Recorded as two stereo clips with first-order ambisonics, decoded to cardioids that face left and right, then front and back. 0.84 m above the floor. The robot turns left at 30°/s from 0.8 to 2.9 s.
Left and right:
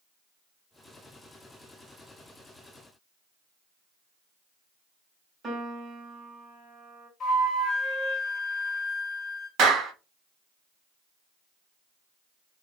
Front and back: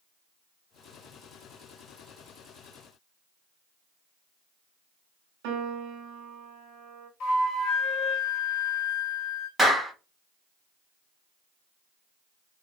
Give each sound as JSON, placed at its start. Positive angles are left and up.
{"t": 5.4, "sound": "a piano", "azimuth_deg": -160, "distance_m": 0.9}
{"t": 7.2, "sound": "a flute", "azimuth_deg": 25, "distance_m": 1.4}
{"t": 9.6, "sound": "a clap", "azimuth_deg": -95, "distance_m": 0.8}